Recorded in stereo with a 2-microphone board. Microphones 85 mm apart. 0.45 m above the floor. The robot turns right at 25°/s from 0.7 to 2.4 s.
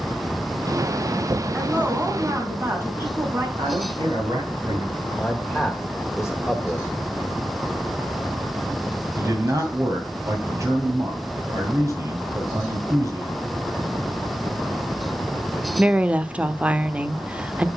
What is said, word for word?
And look, all round the boat, just look right through. I don't see a record. My path is upward. It did not work like the German monk by reasoning, but by enthusiasm. Mary left off ironing.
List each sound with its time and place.
1.5 s a woman speaking: 15° right (ahead or behind), 4.5 m; by 3.5 s 35° right (ahead or behind), 4.5 m
3.6 s a man speaking: 65° right (ahead or behind), 6.5 m
5.2 s a man speaking: 5° right (ahead or behind), 2 m
9.2 s a man speaking: 40° right (ahead or behind), 2.5 m
15.8 s a woman speaking: 15° right (ahead or behind), 0.8 m